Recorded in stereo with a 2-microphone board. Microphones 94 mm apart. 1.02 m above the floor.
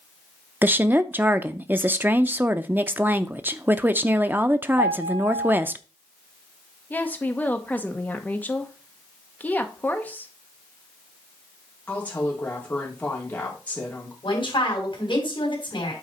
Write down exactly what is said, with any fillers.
The Chinook jargon is a strange sort of mixed language with which nearly all the tribes of the Northwest. Yes, we will presently, Aunt Rachel. Gee up, horse. I'll telegraph her and find out, said Uncle. One trial will convince you of its merit.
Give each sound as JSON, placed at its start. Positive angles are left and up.
{"t": 0.6, "sound": "a woman speaking", "side_deg": -20, "distance_m": 0.5}
{"t": 4.8, "sound": "a piano", "side_deg": -70, "distance_m": 4.5}
{"t": 6.9, "sound": "a woman speaking", "side_deg": 15, "distance_m": 1.0}
{"t": 11.9, "sound": "a woman speaking", "side_deg": 15, "distance_m": 2.5}
{"t": 14.2, "sound": "a woman speaking", "side_deg": 55, "distance_m": 3.5}